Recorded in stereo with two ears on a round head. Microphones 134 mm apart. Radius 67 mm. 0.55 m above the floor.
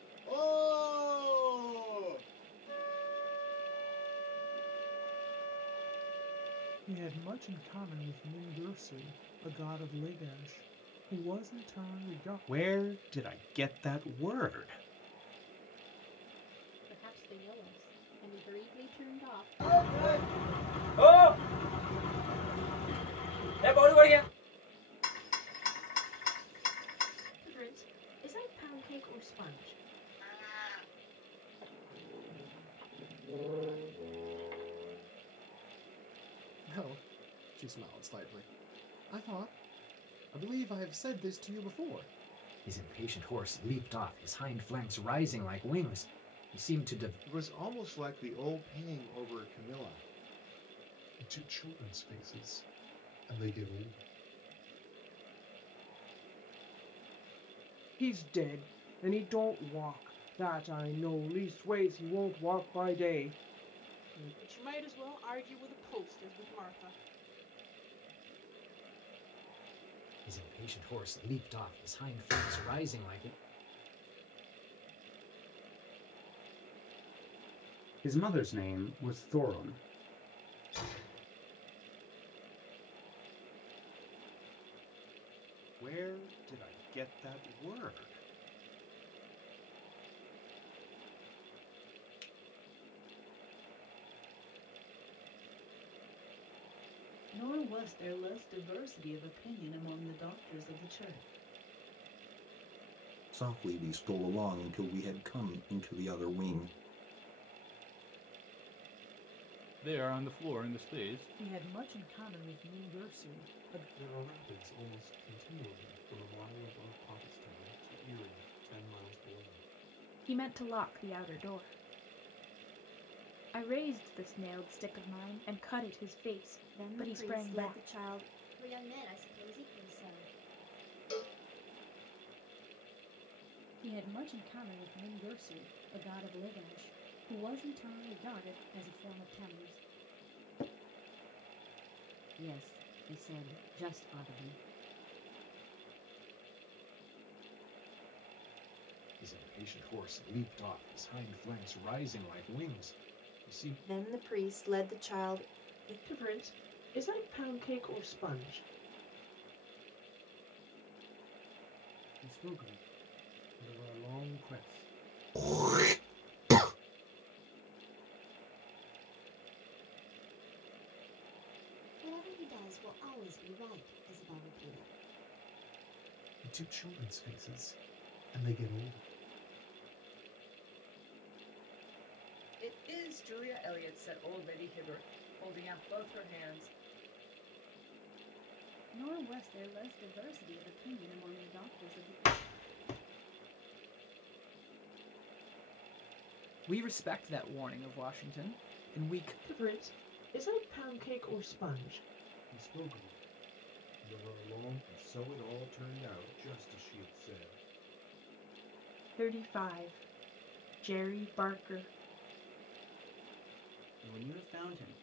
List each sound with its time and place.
0.3 s a shout: 65° left (ahead or behind), 1.8 m
2.7 s a flute: 80° left, 1.4 m
6.9 s a woman speaking: 20° right (ahead or behind), 0.7 m
12.5 s a man speaking: 5° left (ahead or behind), 0.7 m
16.9 s a woman speaking: 35° left (ahead or behind), 0.9 m
19.6 s a shout: 40° left (ahead or behind), 1.1 m
25.0 s a rattle: 60° left (ahead or behind), 2.0 m
27.4 s a woman speaking: 60° left (ahead or behind), 2.5 m
30.2 s a cat meowing: 85° left, 1.6 m
31.6 s a squeak: 30° right (ahead or behind), 0.8 m
36.7 s a man speaking: 30° right (ahead or behind), 0.7 m
42.7 s a man speaking: 15° left (ahead or behind), 1.0 m
47.3 s a man speaking: 5° left (ahead or behind), 1.0 m
51.2 s a man speaking: 60° left (ahead or behind), 2 m
58.0 s a woman speaking: 10° left (ahead or behind), 0.7 m
64.4 s a woman speaking: centre (ahead or behind), 1.0 m
70.3 s a man speaking: 40° left (ahead or behind), 1.5 m
72.3 s a thud: 55° left (ahead or behind), 1.8 m
78.0 s a man speaking: 20° left (ahead or behind), 0.8 m
80.7 s a gunshot: 60° left (ahead or behind), 2.5 m
85.8 s a man speaking: 20° left (ahead or behind), 1.0 m
92.2 s a finger snap: 60° left (ahead or behind), 1.3 m
97.3 s a woman speaking: 55° left (ahead or behind), 2.5 m
103.3 s a man speaking: 20° right (ahead or behind), 0.8 m
109.8 s a man speaking: 10° right (ahead or behind), 0.7 m
111.4 s a woman speaking: 15° right (ahead or behind), 1.1 m
114.0 s a man speaking: 55° left (ahead or behind), 2 m
120.3 s a woman speaking: 15° left (ahead or behind), 0.7 m
126.8 s a woman speaking: 15° right (ahead or behind), 0.7 m
128.6 s a woman speaking: 40° right (ahead or behind), 1.6 m
131.1 s a cowbell: 35° left (ahead or behind), 1.2 m
133.8 s a woman speaking: 35° right (ahead or behind), 0.9 m
140.6 s tapping: 50° left (ahead or behind), 1.1 m
142.4 s a woman speaking: 25° right (ahead or behind), 0.8 m
149.2 s a man speaking: 65° left (ahead or behind), 1.7 m
153.8 s a woman speaking: centre (ahead or behind), 1.2 m
156.1 s a woman speaking: 45° left (ahead or behind), 1.7 m
162.2 s a man speaking: 15° right (ahead or behind), 0.7 m
165.3 s throat clearing: 20° right (ahead or behind), 0.5 m
172.0 s a woman speaking: 40° right (ahead or behind), 1.5 m
176.4 s a man speaking: 15° left (ahead or behind), 1.8 m
182.6 s a woman speaking: 55° left (ahead or behind), 2 m
188.9 s a woman speaking: 5° right (ahead or behind), 0.9 m
192.2 s a door slam: 45° left (ahead or behind), 0.5 m
196.7 s a man speaking: 10° left (ahead or behind), 0.6 m
199.4 s a woman speaking: 50° left (ahead or behind), 1.7 m
202.5 s a man speaking: 50° left (ahead or behind), 1.6 m
204.9 s a man speaking: 45° left (ahead or behind), 1.0 m
209.2 s a woman speaking: 10° left (ahead or behind), 0.9 m
214.0 s a man speaking: 45° right (ahead or behind), 0.9 m